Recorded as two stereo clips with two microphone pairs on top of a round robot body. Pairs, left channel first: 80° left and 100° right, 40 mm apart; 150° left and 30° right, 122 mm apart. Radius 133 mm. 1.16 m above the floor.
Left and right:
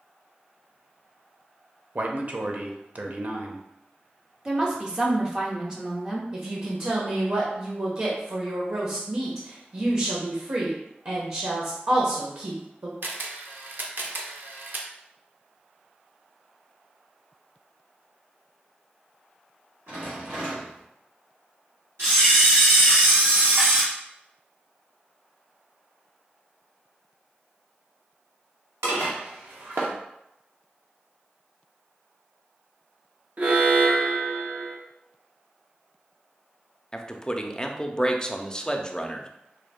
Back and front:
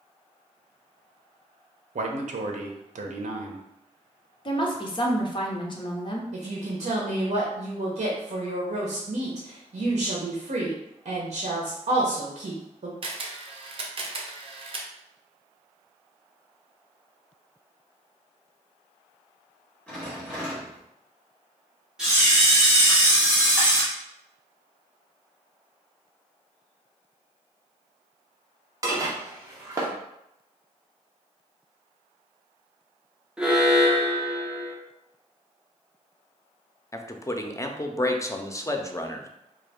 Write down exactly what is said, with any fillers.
White majority, thirty-nine. There must be some refinement among them. If you can tell me what you will get for your roast meat, you shall be free, and shall also keep the... After putting ample brakes on the sledge runner,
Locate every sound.
1.9 s a man speaking: 50° right, 0.6 m
4.5 s a woman speaking: 165° right, 0.9 m
6.3 s a woman speaking: 60° right, 0.7 m
13.0 s a camera shutter: 70° right, 0.7 m
19.9 s a rattle: 125° right, 1.6 m
22.0 s a camera shutter: 115° right, 1.3 m
28.8 s dishes clattering: 95° right, 0.7 m
33.4 s an alarm: 115° right, 0.9 m
36.9 s a man speaking: 125° left, 0.6 m